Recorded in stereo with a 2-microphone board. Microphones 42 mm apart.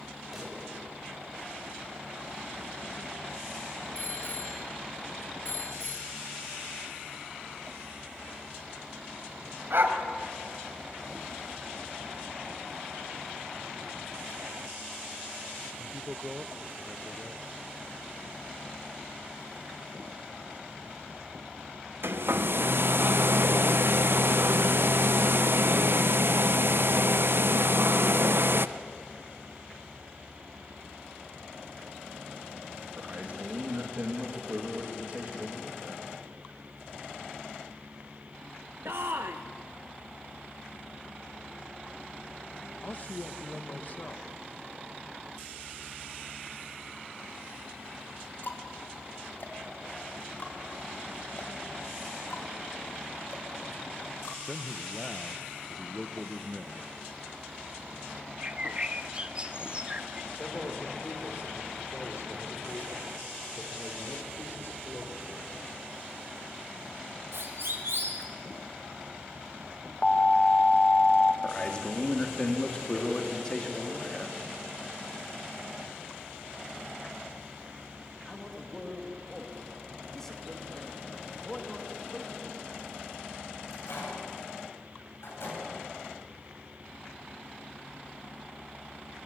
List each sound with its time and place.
0.3 s a pop: 10° right (ahead or behind), 9 m
4.0 s a bicycle bell: 65° left (ahead or behind), 6 m
9.7 s a dog barking: 60° right (ahead or behind), 2 m
15.8 s a man speaking: 20° right (ahead or behind), 0.7 m
22.0 s a hair dryer: 65° right (ahead or behind), 0.6 m
33.0 s a man speaking: 40° right (ahead or behind), 2.5 m
38.9 s a shout: 70° right (ahead or behind), 0.9 m
42.8 s a man speaking: 45° left (ahead or behind), 1.3 m
48.4 s ticking: 60° left (ahead or behind), 2.5 m
54.5 s a man speaking: 10° left (ahead or behind), 0.9 m
58.4 s a bird: 25° right (ahead or behind), 1.2 m
60.3 s a man speaking: 85° left, 4 m
67.3 s a siren: 80° right, 3 m
70.0 s an alarm: 25° left (ahead or behind), 1.9 m
71.4 s a man speaking: 25° left (ahead or behind), 2.5 m
78.3 s a man speaking: 10° left (ahead or behind), 2.5 m
83.7 s a microwave: 90° left, 9.5 m